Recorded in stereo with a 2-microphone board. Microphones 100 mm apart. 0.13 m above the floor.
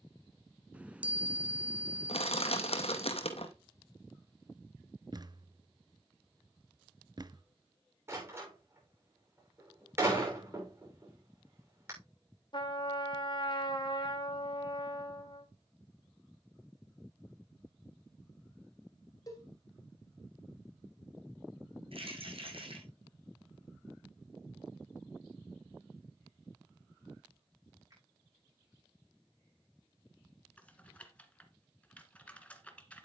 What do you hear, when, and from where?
0.7 s a chime: 15° right (ahead or behind), 0.5 m
2.1 s crushing: 80° left, 1.4 m
5.1 s a thud: 45° right (ahead or behind), 0.6 m
8.1 s a door slam: 30° right (ahead or behind), 7 m
12.5 s a trumpet: 50° left (ahead or behind), 1.7 m
19.3 s a cowbell: 35° left (ahead or behind), 3.5 m
21.9 s keys jangling: 65° right (ahead or behind), 5.5 m
27.9 s a finger snap: 35° right (ahead or behind), 8 m
30.6 s typing on a keyboard: 15° left (ahead or behind), 1.8 m